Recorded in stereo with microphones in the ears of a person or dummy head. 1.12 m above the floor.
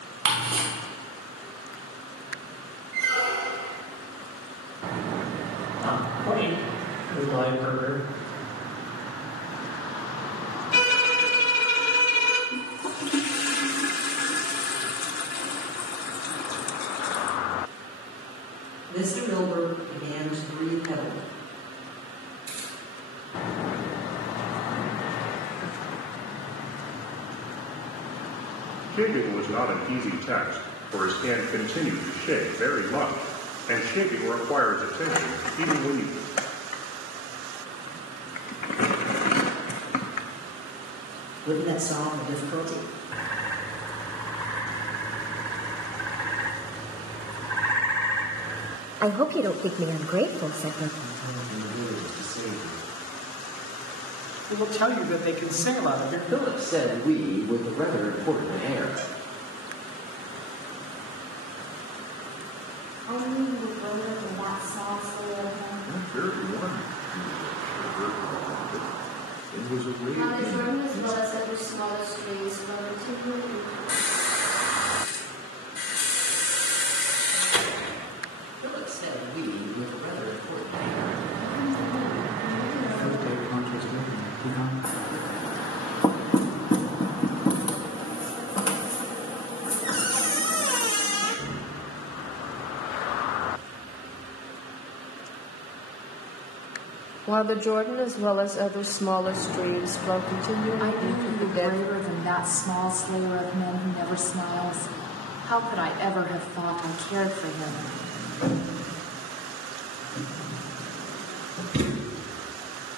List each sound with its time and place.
0.2 s ticking: 45° right (ahead or behind), 4 m
2.9 s a squeak: 65° right (ahead or behind), 1.6 m
5.8 s a man speaking: 10° left (ahead or behind), 4.5 m
10.7 s a violin: 50° left (ahead or behind), 1.4 m
12.5 s a toilet flushing: 40° left (ahead or behind), 0.7 m
18.9 s a woman speaking: 25° right (ahead or behind), 3.5 m
22.5 s a camera shutter: 15° right (ahead or behind), 4 m
28.9 s a man speaking: 10° left (ahead or behind), 1.9 m
35.0 s crumpling: 35° left (ahead or behind), 0.6 m
41.5 s a man speaking: 30° right (ahead or behind), 2 m
43.1 s a bird: 20° left (ahead or behind), 1.0 m
49.0 s a woman speaking: 15° right (ahead or behind), 0.5 m
51.0 s a man speaking: 55° right (ahead or behind), 1.2 m
54.5 s a man speaking: 70° left (ahead or behind), 1.3 m
56.3 s a woman speaking: 5° left (ahead or behind), 1.5 m
59.0 s a cowbell: 35° right (ahead or behind), 0.8 m
63.1 s a woman speaking: 20° right (ahead or behind), 1.6 m
65.9 s a man speaking: 10° left (ahead or behind), 1.4 m
70.1 s a woman speaking: 55° right (ahead or behind), 4 m
73.9 s a squeak: 55° left (ahead or behind), 1.0 m
78.6 s a woman speaking: 60° right (ahead or behind), 1.8 m
81.4 s a woman speaking: 65° left (ahead or behind), 2 m
82.8 s a man speaking: 60° left (ahead or behind), 2 m
84.8 s knocking: 25° left (ahead or behind), 0.8 m
91.4 s an explosion: 45° left (ahead or behind), 3.5 m
97.3 s a woman speaking: 15° left (ahead or behind), 0.5 m
100.8 s a woman speaking: 50° left (ahead or behind), 0.9 m
107.7 s a sliding door: 30° left (ahead or behind), 1.3 m
111.7 s a thud: 30° right (ahead or behind), 2.5 m